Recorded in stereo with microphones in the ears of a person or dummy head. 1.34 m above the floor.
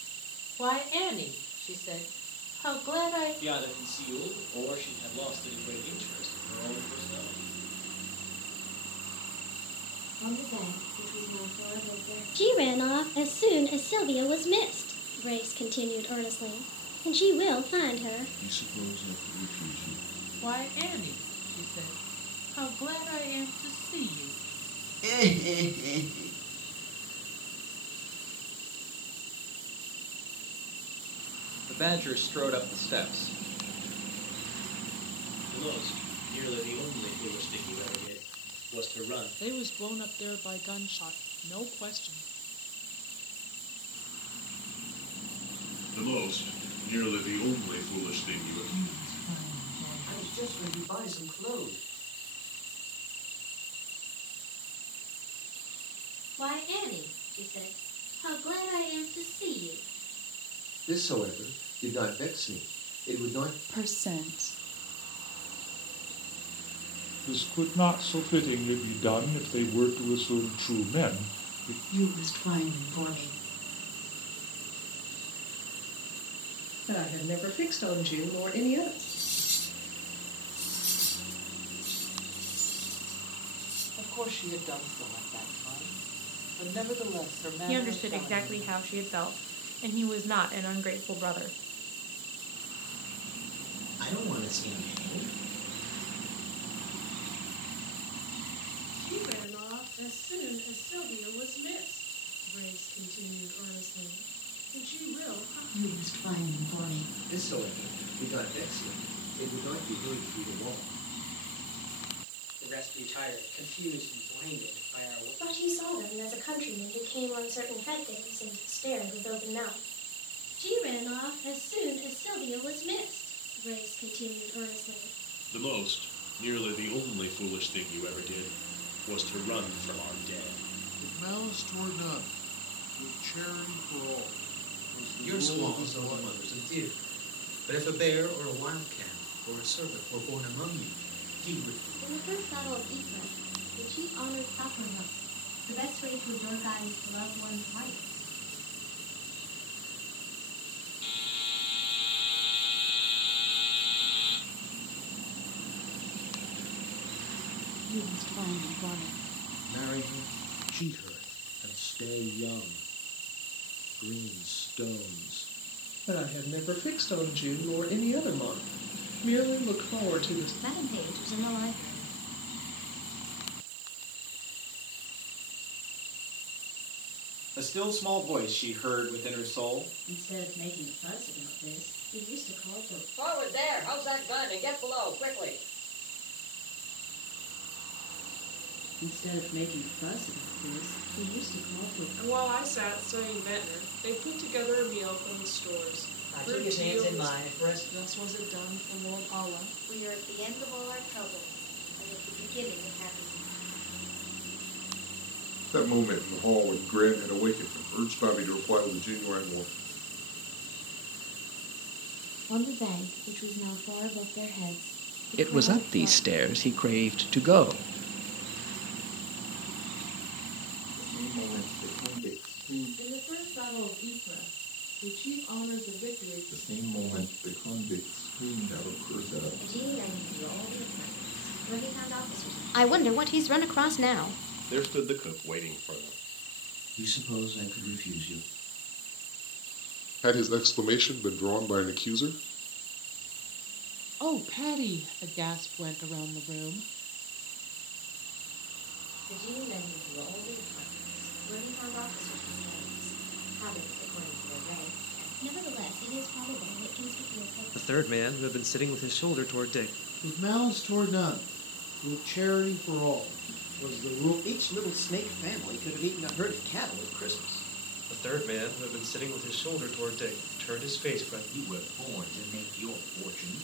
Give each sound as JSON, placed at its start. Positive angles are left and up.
{"t": 0.6, "sound": "a woman speaking", "side_deg": 20, "distance_m": 1.8}
{"t": 3.4, "sound": "a man speaking", "side_deg": 40, "distance_m": 3.5}
{"t": 10.2, "sound": "a woman speaking", "side_deg": 80, "distance_m": 2.5}
{"t": 12.3, "sound": "a woman speaking", "side_deg": 30, "distance_m": 0.7}
{"t": 18.4, "sound": "a man speaking", "side_deg": 70, "distance_m": 0.9}
{"t": 20.4, "sound": "a woman speaking", "side_deg": 20, "distance_m": 1.0}
{"t": 25.0, "sound": "laughter", "side_deg": -65, "distance_m": 1.4}
{"t": 31.7, "sound": "a man speaking", "side_deg": -10, "distance_m": 1.3}
{"t": 35.5, "sound": "a man speaking", "side_deg": 55, "distance_m": 2.5}
{"t": 39.4, "sound": "a woman speaking", "side_deg": 30, "distance_m": 0.7}
{"t": 45.9, "sound": "a man speaking", "side_deg": 90, "distance_m": 3.0}
{"t": 48.7, "sound": "a woman speaking", "side_deg": 70, "distance_m": 5.0}
{"t": 50.1, "sound": "a man speaking", "side_deg": 75, "distance_m": 4.5}
{"t": 56.4, "sound": "a woman speaking", "side_deg": 65, "distance_m": 3.0}
{"t": 60.9, "sound": "a man speaking", "side_deg": 20, "distance_m": 2.0}
{"t": 63.7, "sound": "a woman speaking", "side_deg": -15, "distance_m": 0.9}
{"t": 67.3, "sound": "a man speaking", "side_deg": 25, "distance_m": 1.0}
{"t": 71.9, "sound": "a woman speaking", "side_deg": 80, "distance_m": 1.9}
{"t": 76.9, "sound": "a woman speaking", "side_deg": 50, "distance_m": 2.0}
{"t": 79.0, "sound": "cutlery clinking", "side_deg": 65, "distance_m": 5.0}
{"t": 84.0, "sound": "a woman speaking", "side_deg": 0, "distance_m": 2.5}
{"t": 87.7, "sound": "a woman speaking", "side_deg": -50, "distance_m": 0.9}
{"t": 94.0, "sound": "a man speaking", "side_deg": -85, "distance_m": 2.0}
{"t": 99.0, "sound": "a woman speaking", "side_deg": 70, "distance_m": 2.5}
{"t": 105.7, "sound": "a woman speaking", "side_deg": 75, "distance_m": 3.5}
{"t": 107.3, "sound": "a man speaking", "side_deg": 75, "distance_m": 4.0}
{"t": 112.6, "sound": "a man speaking", "side_deg": 85, "distance_m": 3.5}
{"t": 115.4, "sound": "a woman speaking", "side_deg": 35, "distance_m": 4.0}
{"t": 120.6, "sound": "a woman speaking", "side_deg": 45, "distance_m": 3.0}
{"t": 125.5, "sound": "a man speaking", "side_deg": 40, "distance_m": 1.3}
{"t": 131.0, "sound": "a man speaking", "side_deg": 65, "distance_m": 1.0}
{"t": 135.2, "sound": "a man speaking", "side_deg": -65, "distance_m": 2.5}
{"t": 142.0, "sound": "a woman speaking", "side_deg": -15, "distance_m": 1.3}
{"t": 144.6, "sound": "a woman speaking", "side_deg": 65, "distance_m": 4.5}
{"t": 151.0, "sound": "a buzzer", "side_deg": 35, "distance_m": 1.6}
{"t": 157.9, "sound": "a woman speaking", "side_deg": -20, "distance_m": 0.7}
{"t": 159.7, "sound": "a man speaking", "side_deg": 70, "distance_m": 0.8}
{"t": 166.1, "sound": "a woman speaking", "side_deg": 35, "distance_m": 1.3}
{"t": 170.6, "sound": "a woman speaking", "side_deg": 65, "distance_m": 0.9}
{"t": 177.6, "sound": "a man speaking", "side_deg": -20, "distance_m": 2.0}
{"t": 180.1, "sound": "a woman speaking", "side_deg": 65, "distance_m": 4.0}
{"t": 183.2, "sound": "a woman speaking", "side_deg": 25, "distance_m": 3.0}
{"t": 189.0, "sound": "a woman speaking", "side_deg": 60, "distance_m": 1.1}
{"t": 192.2, "sound": "a woman speaking", "side_deg": -65, "distance_m": 2.5}
{"t": 196.3, "sound": "a man speaking", "side_deg": 70, "distance_m": 4.5}
{"t": 197.9, "sound": "a woman speaking", "side_deg": -50, "distance_m": 0.9}
{"t": 199.9, "sound": "a woman speaking", "side_deg": 25, "distance_m": 4.0}
{"t": 205.7, "sound": "a man speaking", "side_deg": 70, "distance_m": 1.3}
{"t": 212.5, "sound": "a woman speaking", "side_deg": 55, "distance_m": 1.3}
{"t": 215.4, "sound": "a man speaking", "side_deg": -40, "distance_m": 0.5}
{"t": 221.0, "sound": "a man speaking", "side_deg": 85, "distance_m": 3.5}
{"t": 223.0, "sound": "a woman speaking", "side_deg": 50, "distance_m": 2.5}
{"t": 226.5, "sound": "a man speaking", "side_deg": 70, "distance_m": 3.0}
{"t": 229.6, "sound": "a woman speaking", "side_deg": 60, "distance_m": 3.0}
{"t": 232.7, "sound": "a woman speaking", "side_deg": 65, "distance_m": 0.6}
{"t": 234.7, "sound": "a man speaking", "side_deg": -35, "distance_m": 0.9}
{"t": 237.0, "sound": "a man speaking", "side_deg": 65, "distance_m": 4.5}
{"t": 240.2, "sound": "a man speaking", "side_deg": 30, "distance_m": 0.9}
{"t": 244.2, "sound": "a woman speaking", "side_deg": -15, "distance_m": 0.8}
{"t": 249.3, "sound": "a woman speaking", "side_deg": 70, "distance_m": 4.0}
{"t": 255.4, "sound": "a woman speaking", "side_deg": -35, "distance_m": 1.4}
{"t": 257.8, "sound": "a man speaking", "side_deg": 80, "distance_m": 0.6}
{"t": 260.2, "sound": "a man speaking", "side_deg": 65, "distance_m": 0.8}
{"t": 264.4, "sound": "a man speaking", "side_deg": 15, "distance_m": 1.3}
{"t": 268.1, "sound": "a man speaking", "side_deg": 5, "distance_m": 2.5}
{"t": 271.5, "sound": "a man speaking", "side_deg": -10, "distance_m": 3.5}